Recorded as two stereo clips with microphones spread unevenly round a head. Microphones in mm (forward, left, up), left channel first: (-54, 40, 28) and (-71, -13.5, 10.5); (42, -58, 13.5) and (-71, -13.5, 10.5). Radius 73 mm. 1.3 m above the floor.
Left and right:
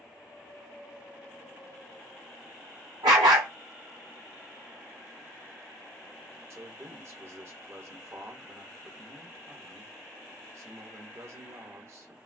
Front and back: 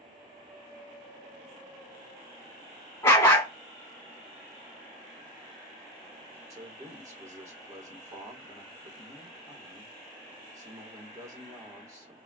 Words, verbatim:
So dense was this pleasant fog that I could not find some more than a dozen yards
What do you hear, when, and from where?
3.0 s a dog barking: 90° right, 1.4 m
6.5 s a man speaking: 140° right, 1.6 m